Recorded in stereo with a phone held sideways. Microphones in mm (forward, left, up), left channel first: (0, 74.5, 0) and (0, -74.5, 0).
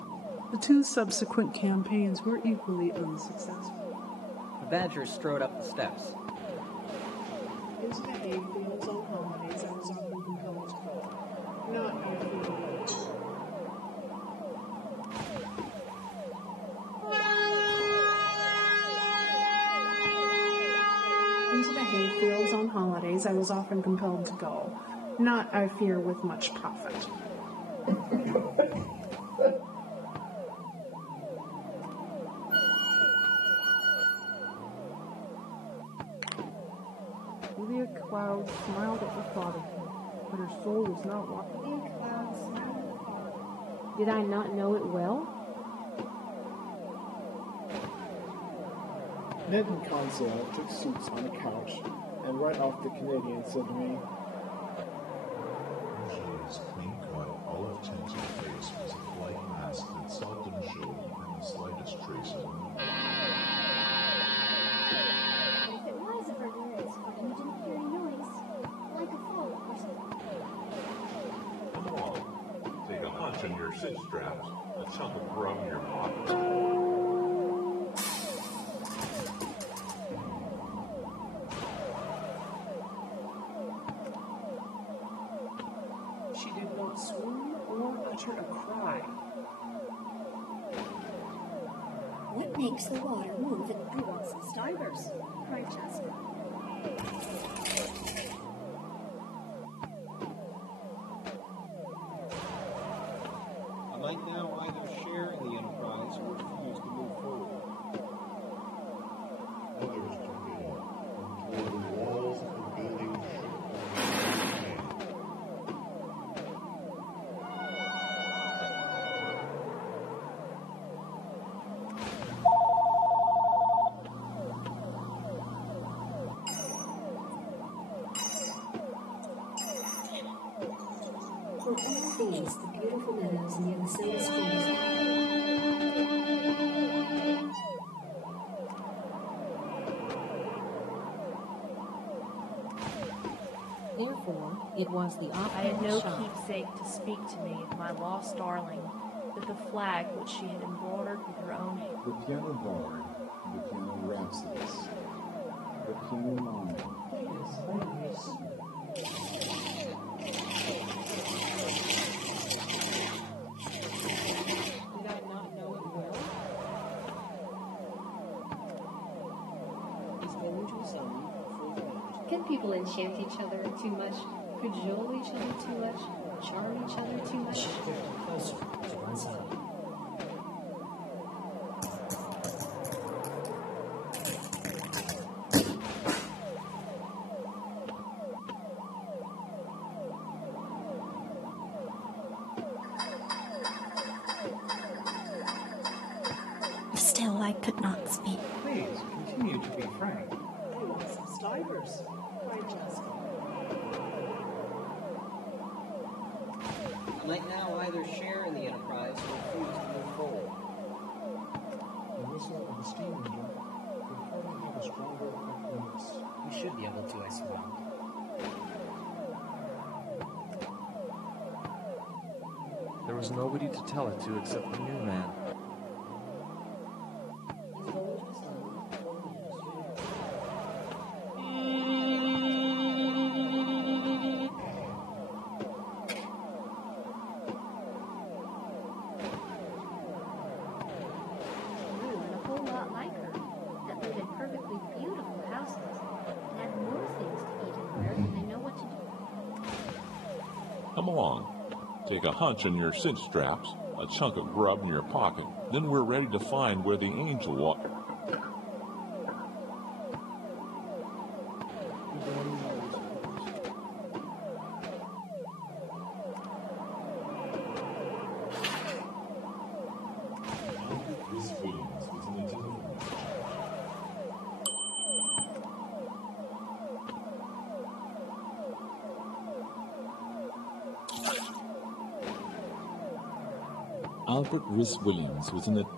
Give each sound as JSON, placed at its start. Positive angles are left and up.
{"t": 0.5, "sound": "a woman speaking", "side_deg": -25, "distance_m": 1.0}
{"t": 4.6, "sound": "a man speaking", "side_deg": -15, "distance_m": 1.0}
{"t": 7.8, "sound": "a woman speaking", "side_deg": 60, "distance_m": 4.5}
{"t": 12.9, "sound": "a cowbell", "side_deg": -80, "distance_m": 5.5}
{"t": 17.0, "sound": "a siren", "side_deg": -35, "distance_m": 5.5}
{"t": 21.5, "sound": "a woman speaking", "side_deg": -15, "distance_m": 1.5}
{"t": 27.9, "sound": "laughter", "side_deg": -75, "distance_m": 1.1}
{"t": 32.5, "sound": "a flute", "side_deg": 75, "distance_m": 0.8}
{"t": 36.2, "sound": "a pop", "side_deg": -30, "distance_m": 0.6}
{"t": 37.6, "sound": "a woman speaking", "side_deg": -10, "distance_m": 0.6}
{"t": 41.5, "sound": "a woman speaking", "side_deg": -65, "distance_m": 7.5}
{"t": 44.0, "sound": "a woman speaking", "side_deg": -10, "distance_m": 0.6}
{"t": 49.5, "sound": "a man speaking", "side_deg": 70, "distance_m": 1.6}
{"t": 55.9, "sound": "a man speaking", "side_deg": 30, "distance_m": 6.0}
{"t": 62.8, "sound": "a buzzer", "side_deg": -15, "distance_m": 1.2}
{"t": 65.7, "sound": "a woman speaking", "side_deg": 65, "distance_m": 1.0}
{"t": 71.7, "sound": "a man speaking", "side_deg": 25, "distance_m": 5.0}
{"t": 76.3, "sound": "a guitar", "side_deg": 30, "distance_m": 2.5}
{"t": 78.0, "sound": "frying", "side_deg": 25, "distance_m": 5.0}
{"t": 80.1, "sound": "an explosion", "side_deg": -70, "distance_m": 7.5}
{"t": 86.3, "sound": "a woman speaking", "side_deg": 80, "distance_m": 2.5}
{"t": 92.3, "sound": "a woman speaking", "side_deg": -55, "distance_m": 2.0}
{"t": 93.9, "sound": "a woman speaking", "side_deg": 75, "distance_m": 2.5}
{"t": 97.0, "sound": "tearing paper", "side_deg": -80, "distance_m": 4.5}
{"t": 103.9, "sound": "a man speaking", "side_deg": 40, "distance_m": 1.6}
{"t": 109.7, "sound": "a man speaking", "side_deg": -90, "distance_m": 8.5}
{"t": 113.9, "sound": "an explosion", "side_deg": -10, "distance_m": 0.9}
{"t": 117.4, "sound": "a trumpet", "side_deg": -10, "distance_m": 9.0}
{"t": 122.3, "sound": "a phone ringing", "side_deg": 30, "distance_m": 0.5}
{"t": 126.5, "sound": "a dropped coin", "side_deg": 65, "distance_m": 3.5}
{"t": 131.7, "sound": "a woman speaking", "side_deg": -85, "distance_m": 4.5}
{"t": 134.0, "sound": "a violin", "side_deg": 55, "distance_m": 3.5}
{"t": 137.5, "sound": "a violin", "side_deg": -25, "distance_m": 4.5}
{"t": 143.9, "sound": "a woman speaking", "side_deg": -35, "distance_m": 1.0}
{"t": 145.5, "sound": "a woman speaking", "side_deg": 0, "distance_m": 1.4}
{"t": 152.0, "sound": "a man speaking", "side_deg": 30, "distance_m": 1.7}
{"t": 157.1, "sound": "a woman speaking", "side_deg": -15, "distance_m": 8.0}
{"t": 158.9, "sound": "crumpling", "side_deg": -55, "distance_m": 7.5}
{"t": 164.9, "sound": "a woman speaking", "side_deg": 40, "distance_m": 1.2}
{"t": 170.2, "sound": "a woman speaking", "side_deg": 70, "distance_m": 1.6}
{"t": 172.3, "sound": "a woman speaking", "side_deg": -55, "distance_m": 2.5}
{"t": 177.5, "sound": "a man speaking", "side_deg": -40, "distance_m": 5.0}
{"t": 181.8, "sound": "tearing paper", "side_deg": -25, "distance_m": 4.0}
{"t": 186.1, "sound": "a snare drum", "side_deg": 20, "distance_m": 1.4}
{"t": 192.8, "sound": "a rattle", "side_deg": 25, "distance_m": 5.5}
{"t": 196.9, "sound": "a woman speaking", "side_deg": 0, "distance_m": 0.8}
{"t": 198.6, "sound": "a man speaking", "side_deg": 70, "distance_m": 3.0}
{"t": 200.7, "sound": "a woman speaking", "side_deg": 65, "distance_m": 4.5}
{"t": 207.2, "sound": "a man speaking", "side_deg": 75, "distance_m": 3.5}
{"t": 212.2, "sound": "a man speaking", "side_deg": 55, "distance_m": 2.5}
{"t": 216.4, "sound": "a man speaking", "side_deg": -65, "distance_m": 1.4}
{"t": 223.1, "sound": "a man speaking", "side_deg": -5, "distance_m": 0.8}
{"t": 227.7, "sound": "a woman speaking", "side_deg": 40, "distance_m": 6.0}
{"t": 231.4, "sound": "a violin", "side_deg": -40, "distance_m": 0.5}
{"t": 234.6, "sound": "a sliding door", "side_deg": 55, "distance_m": 1.5}
{"t": 236.1, "sound": "a finger snap", "side_deg": 25, "distance_m": 7.0}
{"t": 241.9, "sound": "a woman speaking", "side_deg": 5, "distance_m": 1.9}
{"t": 248.0, "sound": "breathing", "side_deg": -90, "distance_m": 3.0}
{"t": 251.0, "sound": "a man speaking", "side_deg": -35, "distance_m": 0.6}
{"t": 257.8, "sound": "knocking", "side_deg": -75, "distance_m": 4.0}
{"t": 262.1, "sound": "a man speaking", "side_deg": -65, "distance_m": 2.5}
{"t": 268.5, "sound": "a splash", "side_deg": -5, "distance_m": 6.5}
{"t": 270.8, "sound": "a man speaking", "side_deg": -65, "distance_m": 7.5}
{"t": 274.6, "sound": "a chime", "side_deg": -35, "distance_m": 0.8}
{"t": 281.1, "sound": "a splash", "side_deg": 40, "distance_m": 1.0}
{"t": 284.3, "sound": "a man speaking", "side_deg": 35, "distance_m": 0.6}